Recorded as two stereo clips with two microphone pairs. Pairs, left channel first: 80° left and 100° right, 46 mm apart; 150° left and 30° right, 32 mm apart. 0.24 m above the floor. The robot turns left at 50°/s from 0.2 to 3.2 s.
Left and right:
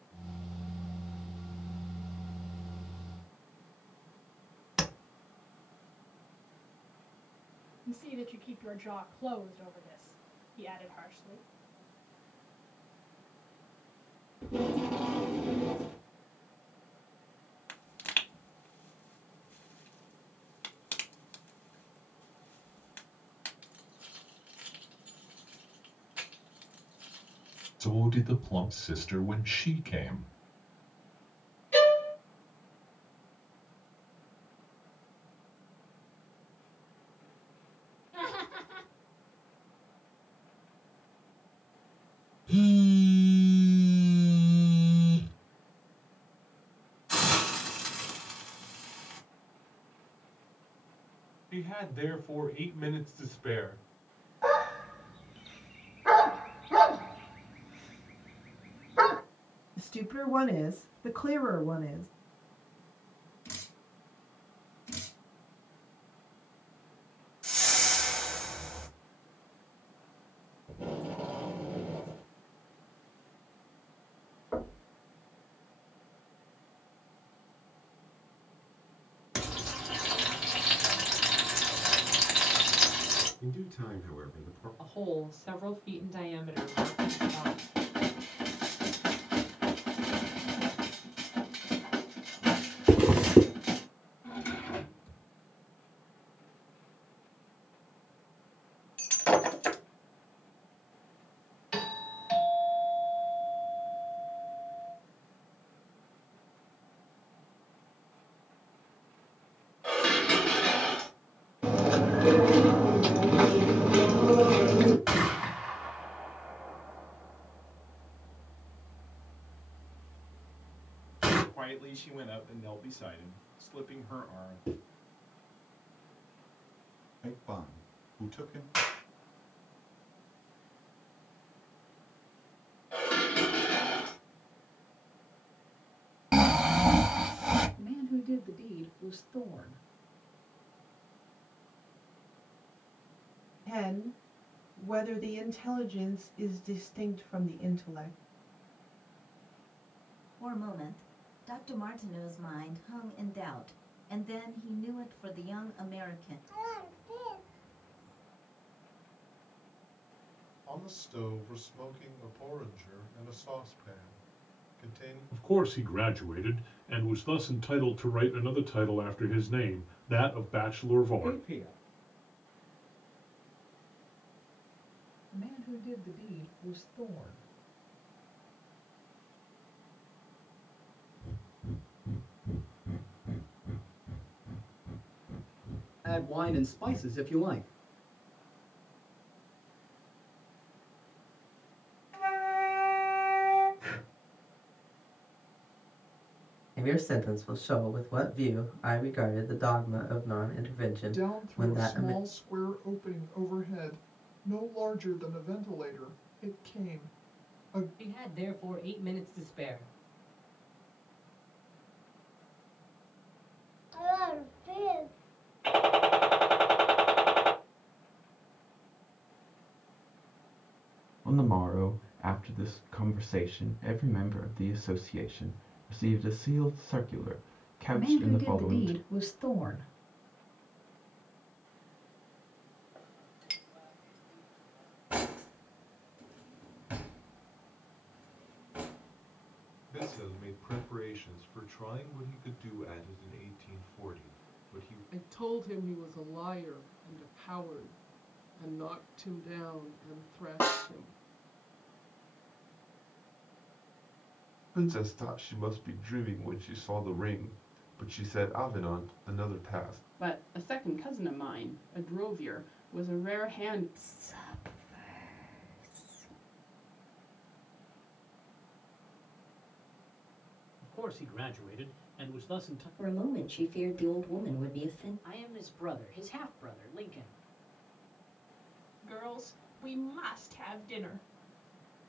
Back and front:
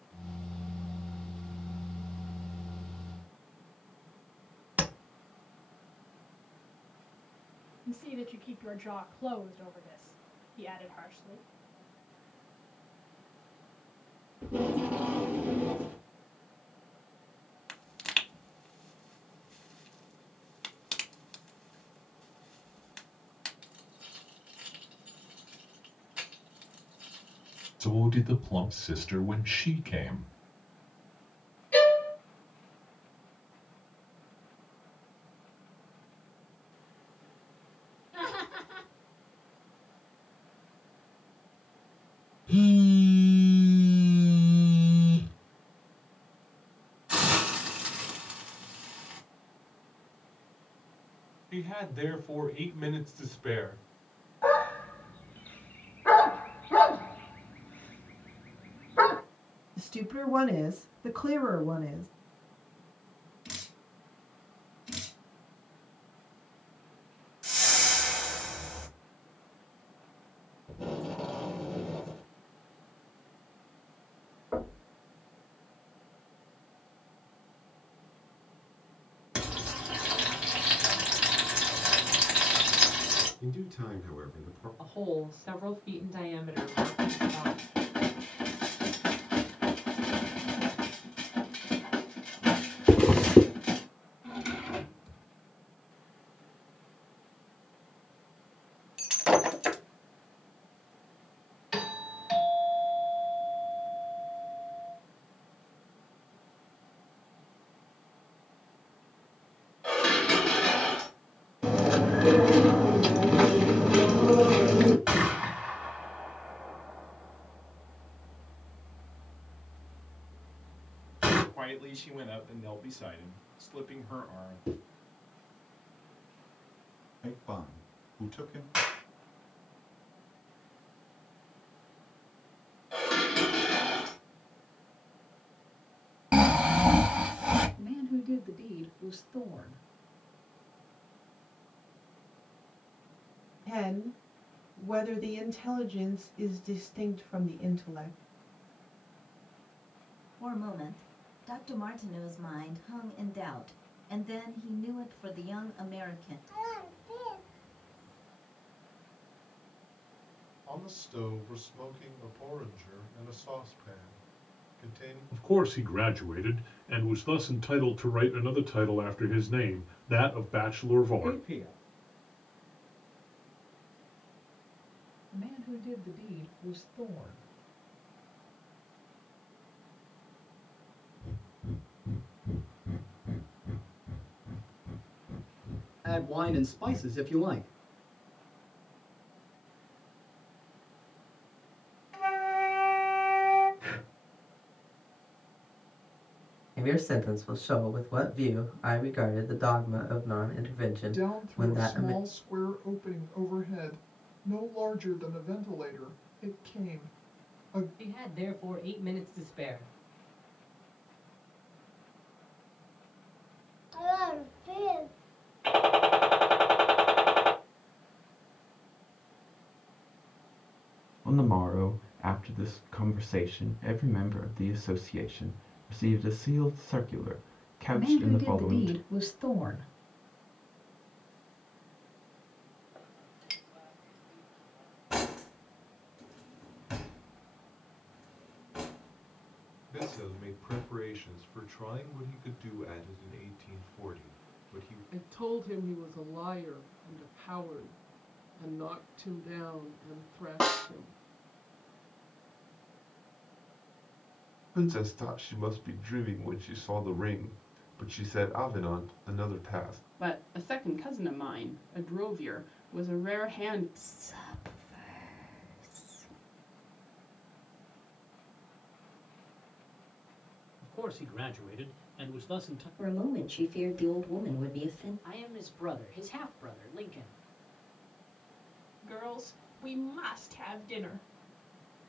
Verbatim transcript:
You see that you keep your jaw closed over this, he added harshly. So did the plump sister when she came. He had therefore eight minutes to spare. The stupider one is, the clearer one is. In due time, however, the par- a hole several feet in diameter was stopped. Quietly, she went up and knelt beside him, slipping her arm. Ike Bond, who took him. The man who did the deed was Thorn. ten. Whether the intelligence is distinct from the intellect. For a moment, Doctor Martineau's mind hung in doubt, and then he knew it for the young American. On the stove were smoking a porringer and a saucepan containing... Of course he graduated, and was thus entitled to write another title after his name, that of Bachelor of Arts. The man who did the deed was Thorn. Add wine and spices if you like. And your sentence will show with what view I regarded the dogma of non-intervention. Down through when a that small square opening overhead, no larger than a ventilator, it came. A... He had therefore eight minutes to spare. On the morrow, after this conversation, every member of the association received a sealed circular couched the man in the following. The deed was Thorn. Bissell made preparations for trying what he could do at it in eighteen forty, but he... I told him he was a liar and a coward, and knocked him down and thrashed him. Princess thought she must be dreaming when she saw the ring, but she said Avenant, another task. But a second cousin of mine, a Drovier, was a rare hand. Of course he graduated, and was thus in touch. For a moment she feared the old woman would be offended. I am his brother, his half-brother, Lincoln. Girls, we must have dinner.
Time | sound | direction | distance
4.8 | tapping | 20° right | 0.7 m
7.8 | a woman speaking | 165° right | 1.1 m
14.4 | tape being pulled | 30° right | 1.1 m
17.7 | a pop | 75° left | 0.5 m
23.6 | keys jangling | 60° right | 1.0 m
27.8 | a man speaking | 5° right | 1.1 m
31.7 | a violin | 115° left | 0.8 m
38.1 | laughter | 45° left | 1.7 m
42.5 | a phone buzzing | 155° left | 0.6 m
47.1 | a hiss | straight ahead | 1.1 m
51.5 | a man speaking | 75° left | 1.1 m
54.4 | a dog barking | 175° left | 0.5 m
59.8 | a woman speaking | 40° left | 1.9 m
63.5 | dripping | 55° left | 1.1 m
67.4 | a whoosh | 80° left | 0.8 m
70.7 | tape being pulled | 125° right | 0.9 m
74.5 | knocking | straight ahead | 1.3 m
79.3 | frying | 25° right | 1.4 m
83.4 | a man speaking | 45° left | 2.0 m
84.8 | a woman speaking | 15° right | 1.6 m
86.6 | dishes clattering | 175° right | 0.8 m
92.9 | a zipper | 155° right | 0.7 m
94.2 | a drawer | 45° left | 1.1 m
99.0 | breaking glass | 25° left | 0.6 m
101.7 | a doorbell | 50° left | 1.4 m
109.8 | dishes clattering | 105° left | 0.8 m
111.6 | chewing | 80° right | 1.1 m
115.1 | a gunshot | 35° right | 1.2 m
121.5 | a man speaking | 55° left | 1.1 m
124.7 | a zipper | 25° left | 1.8 m
127.2 | a man speaking | 160° right | 1.0 m
128.7 | a clap | 10° right | 1.4 m
132.9 | dishes clattering | 85° left | 0.7 m
136.3 | snoring | 45° right | 0.5 m
137.8 | a woman speaking | 80° left | 1.0 m
143.7 | a woman speaking | 45° left | 1.1 m
150.4 | a woman speaking | 80° left | 1.7 m
156.5 | a child speaking | 140° right | 0.6 m
160.7 | a man speaking | 45° right | 1.0 m
165.3 | a man speaking | 20° left | 1.6 m
171.2 | a man speaking | 80° right | 1.1 m
175.3 | a woman speaking | 75° left | 1.3 m
181.2 | breathing | 120° left | 0.6 m
186.0 | a man speaking | 50° left | 1.4 m
192.1 | a flute | 60° left | 1.0 m
193.8 | breathing | 25° right | 1.8 m
196.8 | a man speaking | 50° left | 1.6 m
201.1 | a woman speaking | 10° right | 1.2 m
208.0 | a man speaking | 15° right | 1.1 m
213.9 | a child speaking | 75° right | 0.8 m
215.6 | a gunshot | 50° right | 0.9 m
221.2 | a man speaking | 110° right | 1.6 m
227.9 | a woman speaking | 80° left | 1.4 m
232.9 | a clink | 50° right | 0.8 m
235.1 | cutlery clinking | 95° right | 0.9 m
239.9 | a man speaking | 45° left | 1.9 m
245.1 | a woman speaking | 20° right | 1.8 m
250.6 | a snare drum | 75° left | 0.5 m
254.8 | a man speaking | 55° right | 1.2 m
260.2 | a woman speaking | 45° left | 1.1 m
263.9 | whispering | 105° right | 1.0 m
270.8 | a man speaking | 25° left | 1.6 m
273.0 | a woman speaking | 40° left | 1.8 m
275.2 | a man speaking | 115° left | 1.1 m
279.0 | a woman speaking | 30° left | 1.2 m